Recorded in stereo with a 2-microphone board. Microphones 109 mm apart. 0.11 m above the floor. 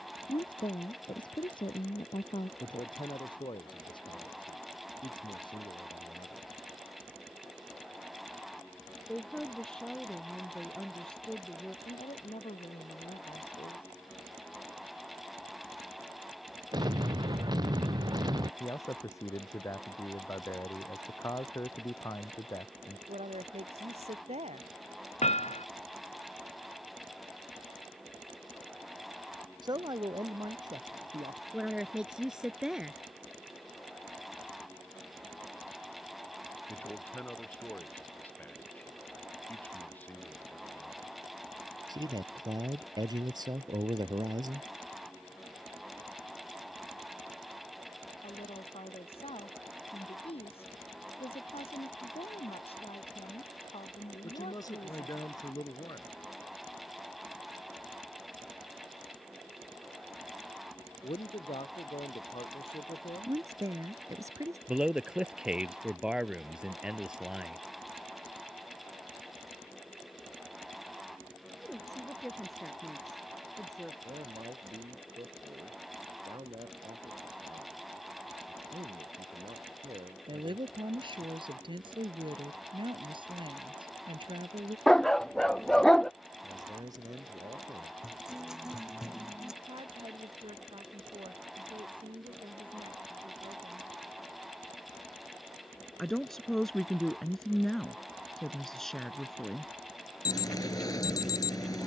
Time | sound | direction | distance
0.3 | a woman speaking | 45° left (ahead or behind) | ?
2.6 | a man speaking | 45° left (ahead or behind) | ?
9.1 | a woman speaking | 5° left (ahead or behind) | ?
11.8 | a woman speaking | 65° left (ahead or behind) | ?
16.7 | an explosion | 40° right (ahead or behind) | ?
18.6 | a man speaking | 30° left (ahead or behind) | ?
23.1 | a woman speaking | 80° right | ?
25.2 | hammering | 80° left | ?
29.6 | a man speaking | 40° right (ahead or behind) | ?
31.5 | a woman speaking | 5° right (ahead or behind) | ?
36.7 | a man speaking | 15° left (ahead or behind) | ?
41.9 | a man speaking | 40° right (ahead or behind) | ?
48.2 | a woman speaking | 60° left (ahead or behind) | ?
54.2 | a man speaking | 35° left (ahead or behind) | ?
61.0 | a man speaking | 55° left (ahead or behind) | ?
63.3 | a woman speaking | 30° right (ahead or behind) | ?
64.7 | a man speaking | 5° right (ahead or behind) | ?
71.6 | a woman speaking | centre (ahead or behind) | ?
74.0 | a man speaking | 45° right (ahead or behind) | ?
80.3 | a woman speaking | 50° right (ahead or behind) | ?
84.9 | a dog barking | 5° left (ahead or behind) | ?
86.4 | a man speaking | 35° right (ahead or behind) | ?
88.0 | a guitar | 5° right (ahead or behind) | ?
89.6 | a woman speaking | 50° right (ahead or behind) | ?
96.0 | a woman speaking | 5° left (ahead or behind) | ?
100.2 | an alarm | 35° left (ahead or behind) | ?